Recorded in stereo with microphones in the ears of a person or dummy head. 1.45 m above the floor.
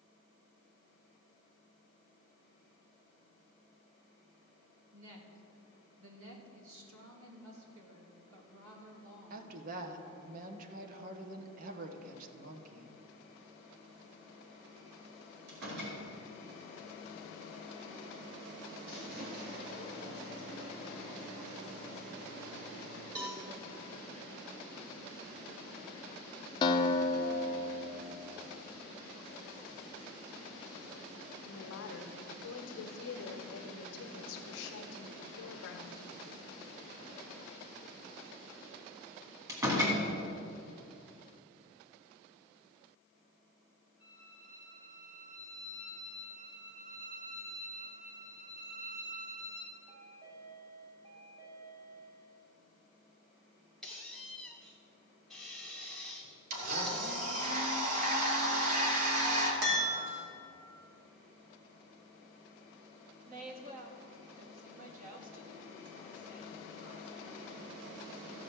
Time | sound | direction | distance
4.9 | a woman speaking | 75° right (ahead or behind) | 2.5 m
9.3 | a woman speaking | 45° right (ahead or behind) | 1.2 m
15.5 | a door slam | 65° right (ahead or behind) | 2.5 m
18.8 | a squeak | 55° right (ahead or behind) | 3 m
23.1 | a cowbell | 20° right (ahead or behind) | 2.5 m
26.6 | a guitar | 30° left (ahead or behind) | 0.8 m
31.4 | a woman speaking | 75° left (ahead or behind) | 1.2 m
39.5 | a door slam | 25° right (ahead or behind) | 2 m
44.0 | a violin | 75° right (ahead or behind) | 4.5 m
49.9 | a chime | 50° right (ahead or behind) | 4 m
53.8 | a squeak | 5° right (ahead or behind) | 1.5 m
56.5 | a blender | 50° right (ahead or behind) | 2.5 m
59.6 | a chime | 75° right (ahead or behind) | 2.5 m
63.3 | a woman speaking | 45° right (ahead or behind) | 1.4 m